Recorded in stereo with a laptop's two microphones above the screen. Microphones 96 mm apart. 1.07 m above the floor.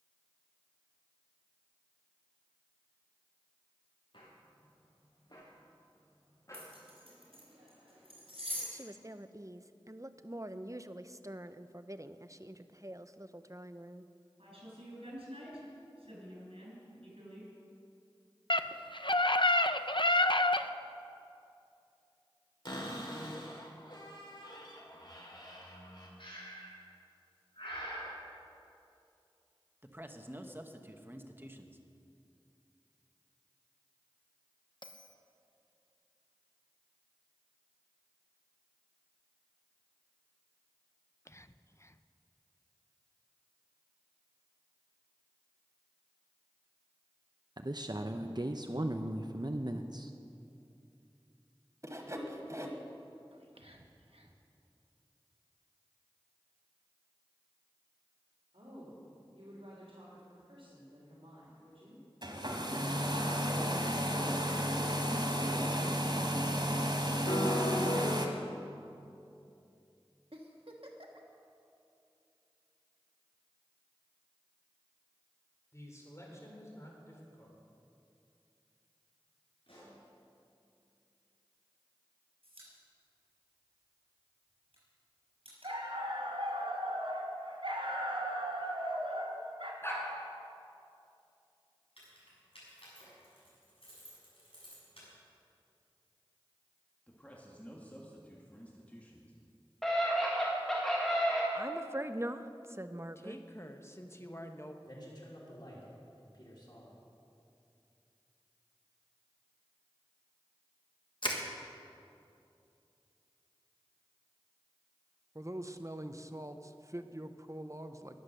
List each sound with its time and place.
4.1 s footsteps: 60° left (ahead or behind), 6 m; by 6.8 s 30° left (ahead or behind), 6 m
6.5 s keys jangling: 80° right, 5 m
8.7 s a woman speaking: 35° right (ahead or behind), 0.6 m
14.4 s a woman speaking: 80° right, 6.5 m
18.5 s a scream: 55° left (ahead or behind), 0.7 m
22.6 s a cupboard door: 50° left (ahead or behind), 1.9 m
26.2 s breathing: 60° left (ahead or behind), 4.5 m
29.8 s a man speaking: 20° right (ahead or behind), 0.8 m
34.8 s a bell: 55° left (ahead or behind), 0.9 m
41.2 s whispering: 30° left (ahead or behind), 0.6 m
47.6 s a man speaking: 45° right (ahead or behind), 0.7 m
51.8 s sawing: 30° right (ahead or behind), 1.2 m
53.3 s whispering: 80° right, 1.0 m
58.5 s a woman speaking: 80° right, 3.5 m
62.2 s a hair dryer: 50° right (ahead or behind), 1.6 m
67.3 s a piano: 55° left (ahead or behind), 1.6 m
70.3 s a giggle: 75° right (ahead or behind), 1.4 m
75.7 s a man speaking: 30° left (ahead or behind), 4 m
79.7 s a pop: 75° left (ahead or behind), 6 m
82.4 s a pop: 75° right (ahead or behind), 6.5 m
85.6 s a dog barking: 70° right (ahead or behind), 2 m
89.8 s a dog barking: 25° left (ahead or behind), 5 m
92.0 s keys jangling: 75° left (ahead or behind), 6.5 m
97.1 s a man speaking: 15° left (ahead or behind), 2 m
99.8 s a scream: 5° left (ahead or behind), 1.8 m
101.5 s a woman speaking: 30° right (ahead or behind), 0.7 m
103.2 s a woman speaking: 25° left (ahead or behind), 1.3 m
104.8 s a man speaking: 50° left (ahead or behind), 3 m
111.2 s crushing: 55° left (ahead or behind), 1.4 m
115.3 s a man speaking: 35° right (ahead or behind), 0.6 m